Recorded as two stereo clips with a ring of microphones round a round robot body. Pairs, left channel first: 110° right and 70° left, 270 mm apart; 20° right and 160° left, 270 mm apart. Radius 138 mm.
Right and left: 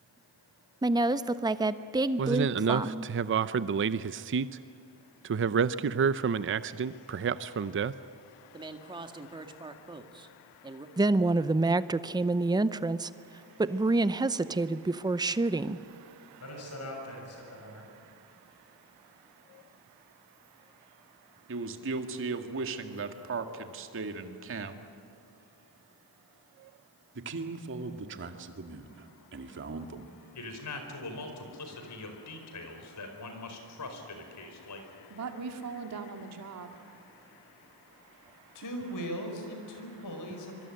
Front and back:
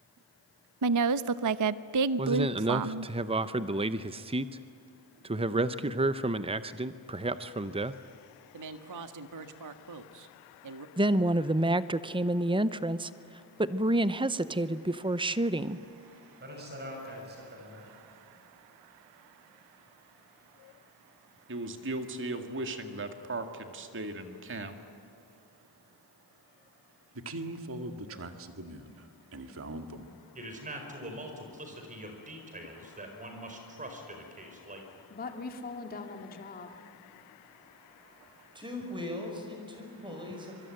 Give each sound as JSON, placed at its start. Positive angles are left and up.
{"t": 0.8, "sound": "a woman speaking", "azimuth_deg": 145, "distance_m": 0.8}
{"t": 2.2, "sound": "a man speaking", "azimuth_deg": 95, "distance_m": 0.7}
{"t": 8.5, "sound": "a man speaking", "azimuth_deg": 140, "distance_m": 1.8}
{"t": 11.0, "sound": "a woman speaking", "azimuth_deg": 120, "distance_m": 0.7}
{"t": 16.4, "sound": "a man speaking", "azimuth_deg": -150, "distance_m": 6.5}
{"t": 21.5, "sound": "a man speaking", "azimuth_deg": 110, "distance_m": 2.0}
{"t": 27.1, "sound": "a man speaking", "azimuth_deg": 115, "distance_m": 2.0}
{"t": 30.4, "sound": "a man speaking", "azimuth_deg": -140, "distance_m": 5.0}
{"t": 35.1, "sound": "a woman speaking", "azimuth_deg": 35, "distance_m": 2.0}
{"t": 38.5, "sound": "a man speaking", "azimuth_deg": -130, "distance_m": 5.5}